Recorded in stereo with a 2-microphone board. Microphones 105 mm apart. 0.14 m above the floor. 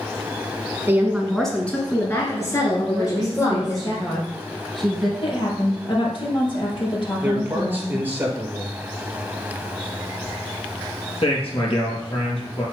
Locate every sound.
0.9 s a woman speaking: 20° right (ahead or behind), 1.6 m; by 3.9 s 40° left (ahead or behind), 4.5 m
2.9 s a woman speaking: centre (ahead or behind), 4.5 m
5.2 s a woman speaking: 55° left (ahead or behind), 4.5 m
7.2 s a man speaking: 20° right (ahead or behind), 2.5 m
11.2 s a man speaking: 65° left (ahead or behind), 4 m